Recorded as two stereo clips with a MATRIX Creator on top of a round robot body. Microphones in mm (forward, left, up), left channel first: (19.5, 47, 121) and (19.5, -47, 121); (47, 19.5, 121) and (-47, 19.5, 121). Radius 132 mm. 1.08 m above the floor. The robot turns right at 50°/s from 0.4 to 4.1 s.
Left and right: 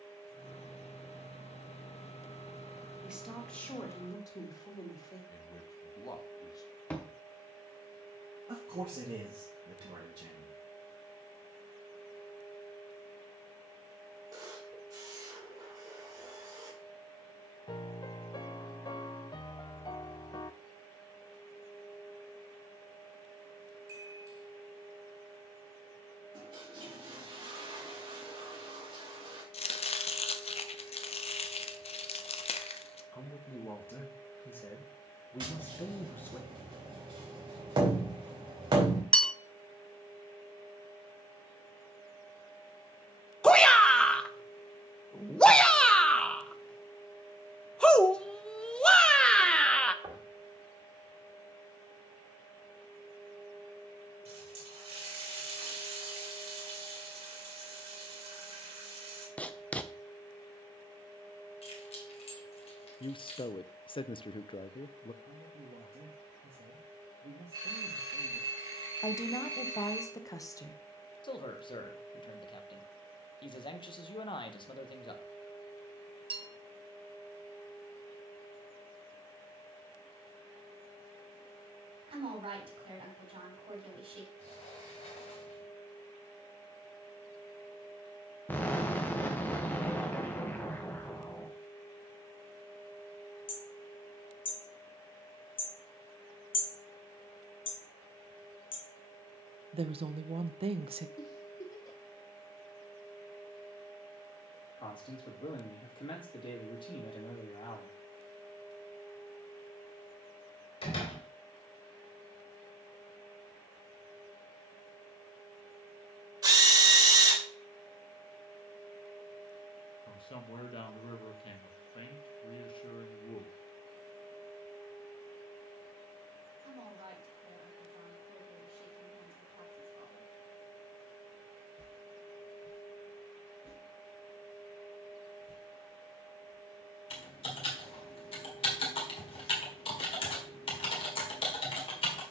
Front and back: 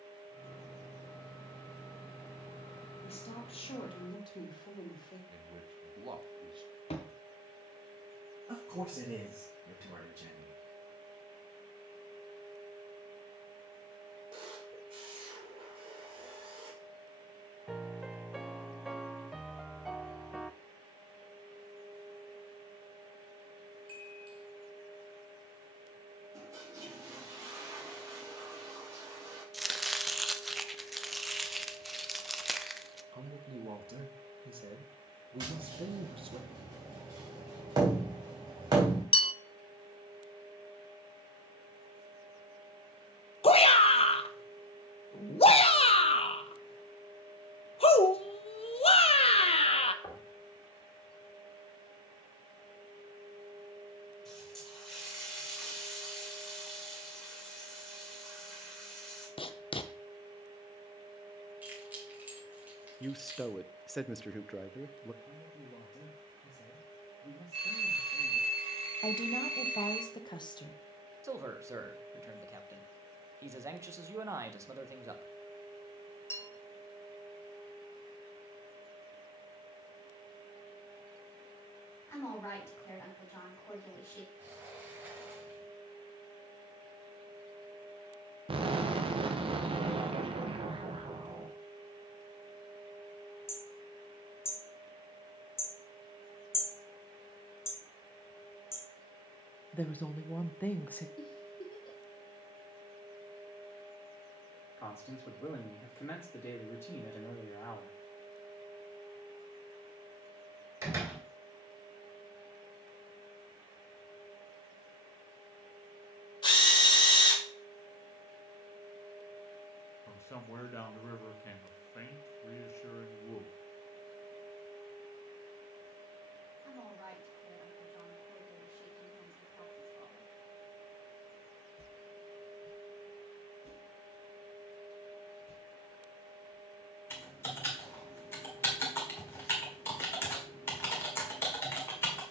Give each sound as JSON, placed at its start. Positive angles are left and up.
{"t": 3.0, "sound": "a woman speaking", "azimuth_deg": -15, "distance_m": 2.0}
{"t": 5.3, "sound": "a man speaking", "azimuth_deg": 145, "distance_m": 1.2}
{"t": 6.9, "sound": "a thud", "azimuth_deg": 15, "distance_m": 1.0}
{"t": 8.5, "sound": "a man speaking", "azimuth_deg": -120, "distance_m": 2.5}
{"t": 14.3, "sound": "a camera shutter", "azimuth_deg": -140, "distance_m": 2.5}
{"t": 17.7, "sound": "a piano", "azimuth_deg": 95, "distance_m": 0.8}
{"t": 23.9, "sound": "a chime", "azimuth_deg": -145, "distance_m": 2.5}
{"t": 26.3, "sound": "a toilet flushing", "azimuth_deg": -125, "distance_m": 3.0}
{"t": 29.5, "sound": "chopping", "azimuth_deg": 90, "distance_m": 0.7}
{"t": 33.1, "sound": "a man speaking", "azimuth_deg": 160, "distance_m": 1.4}
{"t": 35.4, "sound": "tapping", "azimuth_deg": -130, "distance_m": 3.0}
{"t": 39.1, "sound": "a bell", "azimuth_deg": 10, "distance_m": 0.7}
{"t": 43.4, "sound": "a shout", "azimuth_deg": 10, "distance_m": 1.0}
{"t": 50.0, "sound": "knocking", "azimuth_deg": -50, "distance_m": 2.0}
{"t": 54.2, "sound": "a running tap", "azimuth_deg": -85, "distance_m": 3.5}
{"t": 59.4, "sound": "writing", "azimuth_deg": 15, "distance_m": 0.8}
{"t": 61.6, "sound": "keys jangling", "azimuth_deg": 105, "distance_m": 1.8}
{"t": 63.0, "sound": "a man speaking", "azimuth_deg": 90, "distance_m": 0.6}
{"t": 65.2, "sound": "a man speaking", "azimuth_deg": -85, "distance_m": 1.4}
{"t": 67.5, "sound": "a phone ringing", "azimuth_deg": -145, "distance_m": 0.6}
{"t": 69.0, "sound": "a woman speaking", "azimuth_deg": 40, "distance_m": 1.1}
{"t": 71.2, "sound": "a man speaking", "azimuth_deg": 120, "distance_m": 1.1}
{"t": 76.3, "sound": "a bell", "azimuth_deg": -65, "distance_m": 1.2}
{"t": 82.1, "sound": "a woman speaking", "azimuth_deg": -70, "distance_m": 4.0}
{"t": 84.4, "sound": "a sliding door", "azimuth_deg": 110, "distance_m": 1.6}
{"t": 88.5, "sound": "an explosion", "azimuth_deg": 160, "distance_m": 1.4}
{"t": 93.5, "sound": "hammering", "azimuth_deg": 65, "distance_m": 0.6}
{"t": 99.7, "sound": "a woman speaking", "azimuth_deg": -75, "distance_m": 0.7}
{"t": 101.2, "sound": "a giggle", "azimuth_deg": 35, "distance_m": 0.9}
{"t": 104.8, "sound": "a man speaking", "azimuth_deg": 60, "distance_m": 2.5}
{"t": 110.8, "sound": "a door slam", "azimuth_deg": 115, "distance_m": 3.0}
{"t": 116.4, "sound": "a drill", "azimuth_deg": -40, "distance_m": 2.0}
{"t": 120.1, "sound": "a man speaking", "azimuth_deg": 60, "distance_m": 1.3}
{"t": 126.6, "sound": "a woman speaking", "azimuth_deg": -110, "distance_m": 3.0}
{"t": 131.8, "sound": "a whoosh", "azimuth_deg": -160, "distance_m": 1.4}
{"t": 137.1, "sound": "typing on a keyboard", "azimuth_deg": 65, "distance_m": 1.7}